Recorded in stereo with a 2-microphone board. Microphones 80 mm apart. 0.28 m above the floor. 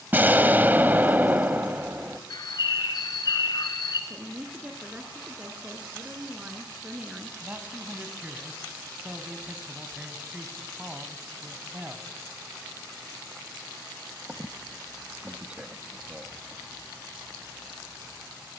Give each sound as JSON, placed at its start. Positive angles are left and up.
{"t": 0.1, "sound": "an explosion", "side_deg": -25, "distance_m": 1.0}
{"t": 2.3, "sound": "a bird", "side_deg": 60, "distance_m": 1.4}
{"t": 4.1, "sound": "a woman speaking", "side_deg": -15, "distance_m": 2.5}
{"t": 7.4, "sound": "a man speaking", "side_deg": -20, "distance_m": 2.5}
{"t": 14.3, "sound": "a squeak", "side_deg": -15, "distance_m": 0.8}